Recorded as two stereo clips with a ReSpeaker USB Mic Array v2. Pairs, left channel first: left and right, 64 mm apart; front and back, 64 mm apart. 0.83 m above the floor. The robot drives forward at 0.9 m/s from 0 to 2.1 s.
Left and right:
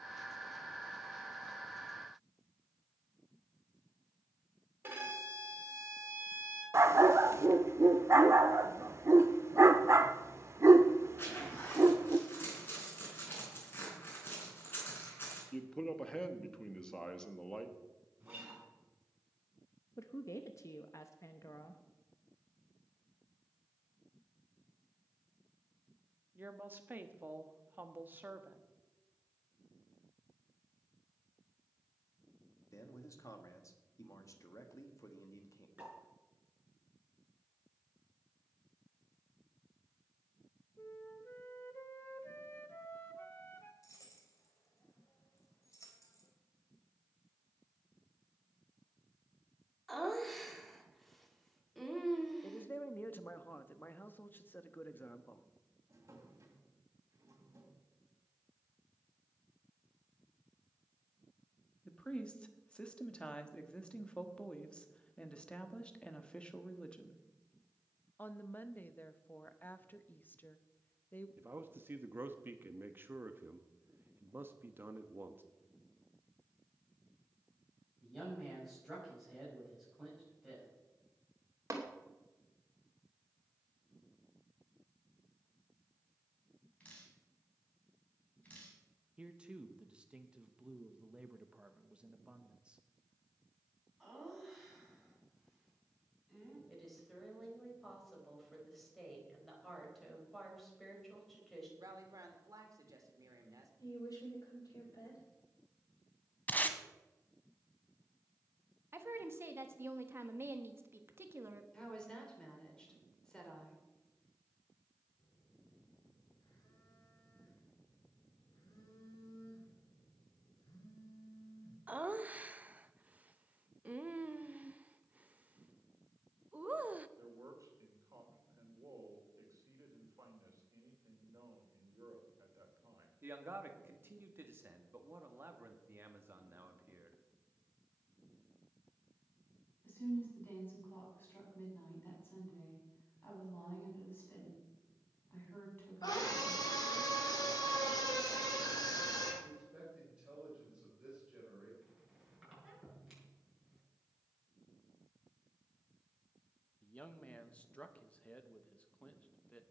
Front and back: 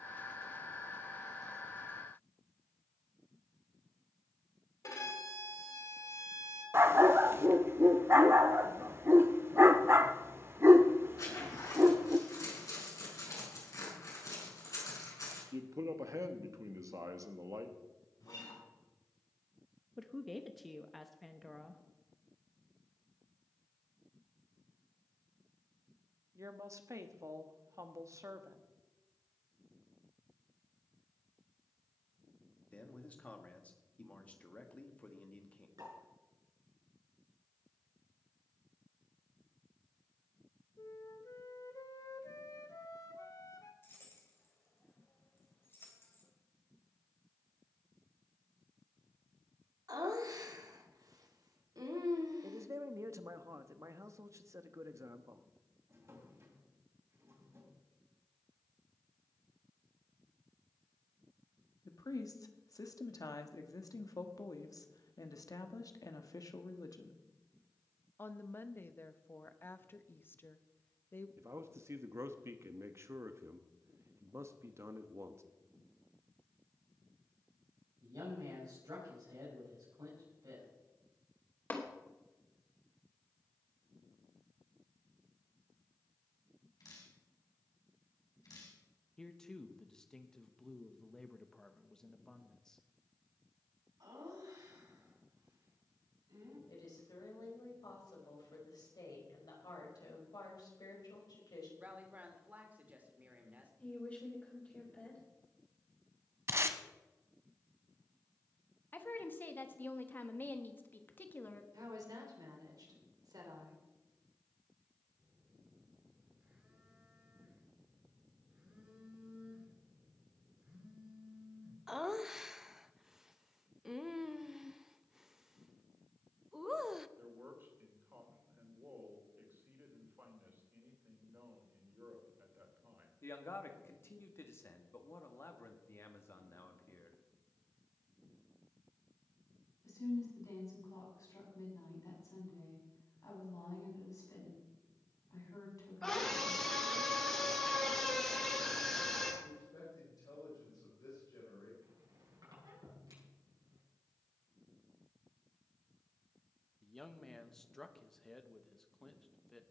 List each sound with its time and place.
4.8 s a violin: 30° right, 4.5 m
6.7 s a dog barking: 130° right, 0.7 m
11.2 s a zipper: 35° left, 5 m
15.5 s a man speaking: 165° left, 1.3 m
18.2 s a guitar: 20° right, 4 m
20.0 s a woman speaking: 90° left, 0.8 m
26.4 s a woman speaking: 145° right, 1.2 m
32.7 s a man speaking: 65° left, 1.6 m
35.8 s a pop: 155° right, 6.5 m
40.8 s a flute: 35° left, 1.3 m
43.8 s keys jangling: 55° left, 3 m
49.9 s laughter: straight behind, 2.5 m
52.4 s a man speaking: 150° left, 1.0 m
55.9 s a drawer: 135° right, 3 m
61.9 s a woman speaking: 20° left, 1.3 m
68.2 s a woman speaking: 40° left, 0.9 m
71.4 s a man speaking: 140° right, 0.9 m
78.0 s a man speaking: straight behind, 6 m
81.7 s tapping: 55° right, 2.5 m
86.8 s dripping: 20° left, 4.5 m
89.2 s a man speaking: 60° right, 0.9 m
94.0 s laughter: straight behind, 6 m
96.7 s a woman speaking: straight ahead, 4.5 m
101.8 s a woman speaking: 115° right, 2.5 m
103.8 s a woman speaking: 65° left, 3.5 m
106.5 s tape being pulled: 150° left, 1.0 m
108.9 s a woman speaking: 50° right, 1.4 m
111.7 s a woman speaking: 170° left, 3.5 m
115.2 s a phone buzzing: 110° left, 4 m
121.9 s laughter: 105° right, 0.6 m
127.2 s a man speaking: 125° right, 2.5 m
133.2 s a man speaking: 40° right, 1.7 m
139.8 s a woman speaking: 30° left, 6.5 m
146.0 s a scream: 80° left, 2.5 m
149.4 s a man speaking: 15° right, 4.5 m
151.8 s a squeak: 175° right, 7 m
156.8 s a man speaking: 70° left, 1.0 m